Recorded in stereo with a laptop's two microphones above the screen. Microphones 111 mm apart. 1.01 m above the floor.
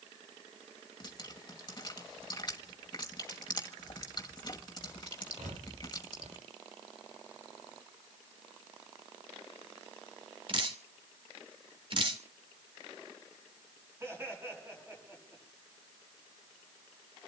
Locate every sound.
1.0 s dripping: 35° left (ahead or behind), 1.8 m
5.4 s breathing: 90° right, 3 m
10.5 s dripping: 50° right (ahead or behind), 2.5 m
14.0 s laughter: 20° right (ahead or behind), 5.5 m